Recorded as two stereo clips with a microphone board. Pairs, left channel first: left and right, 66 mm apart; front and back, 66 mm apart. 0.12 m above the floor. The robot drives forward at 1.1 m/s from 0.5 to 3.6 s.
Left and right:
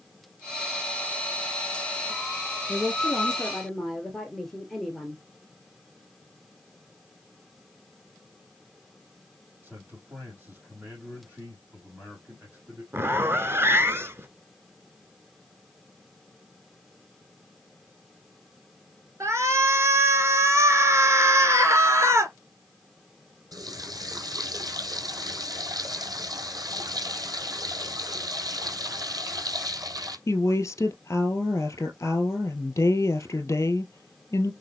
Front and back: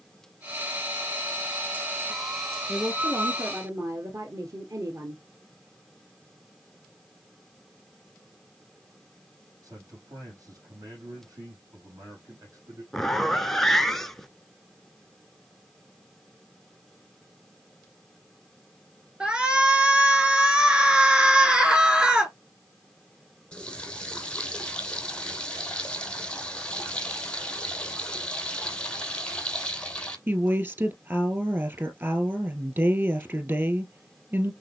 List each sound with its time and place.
2.7 s a woman speaking: 175° left, 1.2 m; by 5.2 s straight behind, 1.8 m
9.6 s a man speaking: 150° right, 4.5 m
12.9 s a zipper: 80° right, 0.9 m
19.2 s a shout: 105° right, 2.5 m
23.5 s a running tap: 70° right, 2.5 m
30.3 s a woman speaking: 130° left, 2.5 m